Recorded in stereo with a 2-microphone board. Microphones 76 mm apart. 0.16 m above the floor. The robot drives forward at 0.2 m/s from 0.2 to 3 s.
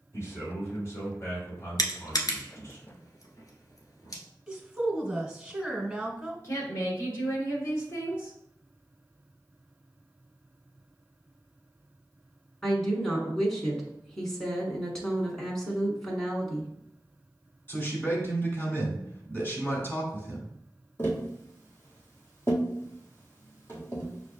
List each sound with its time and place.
0.1 s a man speaking: 40° left (ahead or behind), 2 m; by 2.8 s 35° left (ahead or behind), 2 m
1.8 s crushing: 60° left (ahead or behind), 0.9 m; by 4.2 s 50° left (ahead or behind), 1.0 m
4.5 s a woman speaking: 5° right (ahead or behind), 1.1 m
6.4 s a woman speaking: 35° left (ahead or behind), 2.0 m
12.6 s a woman speaking: 5° left (ahead or behind), 1.2 m
17.7 s a man speaking: 25° left (ahead or behind), 1.8 m
21.0 s tapping: 35° left (ahead or behind), 1.7 m